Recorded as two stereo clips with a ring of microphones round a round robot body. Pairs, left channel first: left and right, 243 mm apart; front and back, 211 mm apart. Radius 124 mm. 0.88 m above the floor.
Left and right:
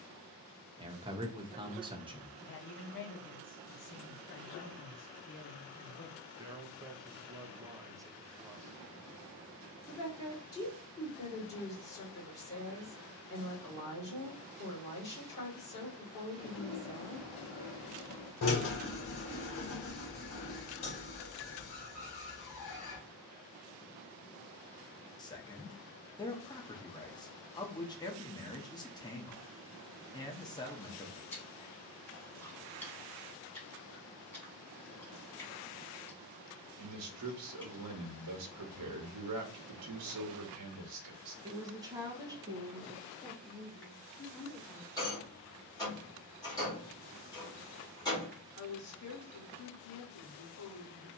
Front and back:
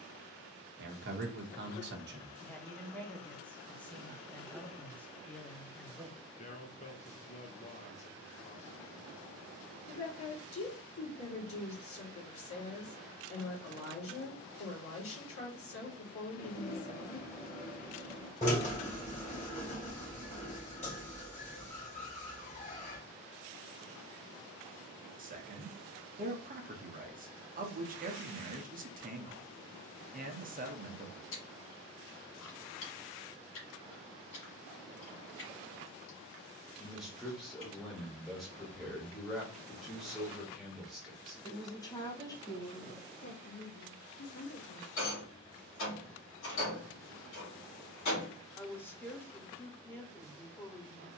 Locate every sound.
0.8 s a man speaking: 155° right, 0.9 m
2.4 s a man speaking: 80° left, 1.1 m
6.3 s a man speaking: 25° right, 0.8 m
9.9 s a woman speaking: 15° left, 1.9 m
16.4 s dishes clattering: 50° left, 1.5 m
18.4 s a drill: 55° left, 2 m
25.2 s a man speaking: 155° left, 1.0 m
31.3 s chewing: 10° left, 1.5 m
36.8 s a man speaking: 90° right, 1.2 m
41.4 s a woman speaking: 40° right, 0.9 m
43.2 s a woman speaking: 30° left, 1.8 m
45.0 s a rattle: 15° left, 2 m
48.6 s a woman speaking: 80° left, 1.2 m